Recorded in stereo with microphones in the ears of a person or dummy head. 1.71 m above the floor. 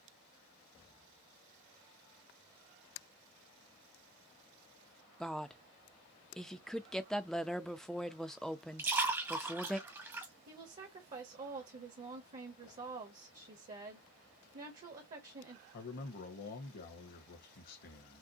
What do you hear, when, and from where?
5.2 s a woman speaking: centre (ahead or behind), 0.5 m
8.8 s a splash: 15° right (ahead or behind), 1.3 m
10.5 s a woman speaking: 40° right (ahead or behind), 1.1 m
15.7 s a man speaking: 50° left (ahead or behind), 1.2 m